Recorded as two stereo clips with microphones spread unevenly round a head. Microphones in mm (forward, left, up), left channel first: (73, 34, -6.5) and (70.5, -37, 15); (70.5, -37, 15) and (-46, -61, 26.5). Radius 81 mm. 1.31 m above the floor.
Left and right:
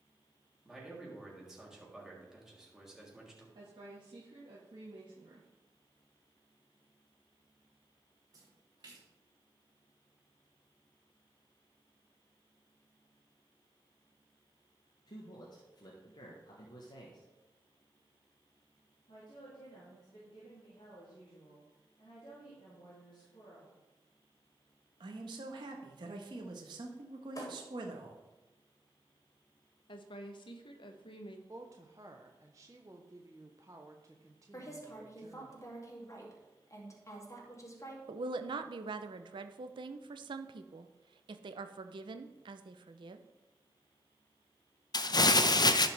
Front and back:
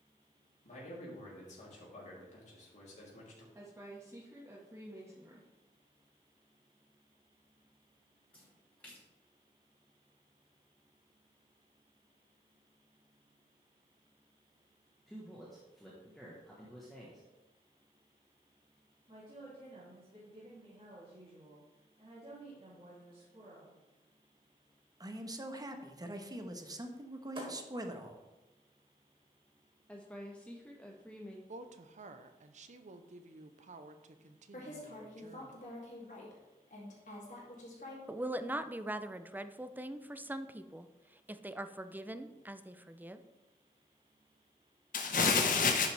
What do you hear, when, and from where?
0.7 s a man speaking: 5° right, 3.5 m
3.5 s a woman speaking: 100° right, 1.7 m
8.3 s a splash: 65° right, 3 m
15.1 s a man speaking: 100° left, 1.3 m
19.1 s a woman speaking: 130° left, 3 m
25.0 s a man speaking: 110° right, 1.3 m
27.4 s a thud: 150° left, 1.4 m
29.9 s a woman speaking: 95° left, 1.0 m
31.5 s a woman speaking: 160° right, 0.8 m
34.5 s a woman speaking: 45° left, 2.5 m
38.1 s a woman speaking: 90° right, 0.6 m
44.9 s crumpling: 55° left, 0.6 m